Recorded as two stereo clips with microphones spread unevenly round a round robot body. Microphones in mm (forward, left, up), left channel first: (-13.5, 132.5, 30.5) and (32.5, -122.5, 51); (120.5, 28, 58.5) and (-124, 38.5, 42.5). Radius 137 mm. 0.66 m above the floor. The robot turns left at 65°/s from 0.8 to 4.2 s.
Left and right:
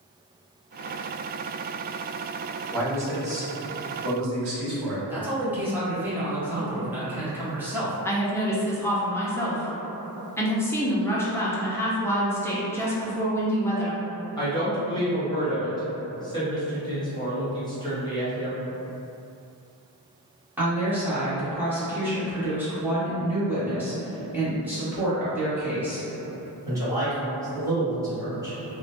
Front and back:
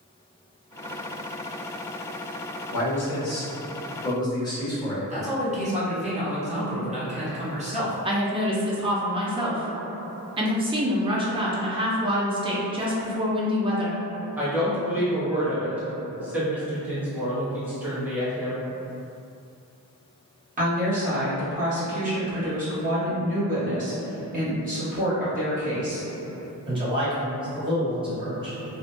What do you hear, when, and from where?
2.7 s a man speaking: 20° left, 1.1 m; by 5.0 s 75° right, 1.1 m
5.1 s a man speaking: 165° right, 0.8 m
8.1 s a woman speaking: 155° left, 0.6 m
14.4 s a woman speaking: 115° left, 1.1 m
20.6 s a woman speaking: 165° right, 1.1 m
26.6 s a man speaking: 150° right, 1.0 m